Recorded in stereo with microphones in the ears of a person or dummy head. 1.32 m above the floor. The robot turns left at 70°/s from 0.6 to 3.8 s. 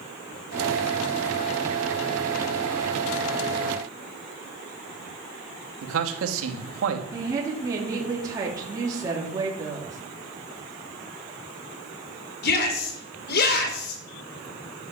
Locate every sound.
5.8 s a man speaking: 85° right, 2.5 m
7.1 s a woman speaking: 20° right (ahead or behind), 3.5 m
12.4 s a shout: 60° left (ahead or behind), 5.5 m